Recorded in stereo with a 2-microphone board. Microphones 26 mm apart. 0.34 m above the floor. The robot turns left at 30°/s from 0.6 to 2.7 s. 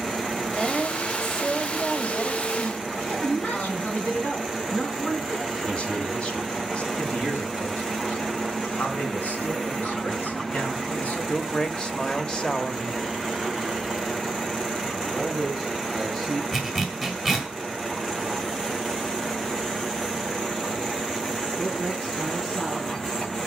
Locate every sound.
0.5 s a woman speaking: 175° right, 1.7 m; by 3.9 s 125° left, 1.7 m
2.9 s a man speaking: 65° left (ahead or behind), 3.5 m
5.6 s a man speaking: 45° left (ahead or behind), 2.5 m
7.0 s a man speaking: 60° left (ahead or behind), 4 m
11.3 s a man speaking: 30° left (ahead or behind), 1.1 m
14.9 s a man speaking: 20° left (ahead or behind), 8 m
16.5 s a zipper: 5° left (ahead or behind), 2.5 m
21.6 s a man speaking: 10° left (ahead or behind), 8 m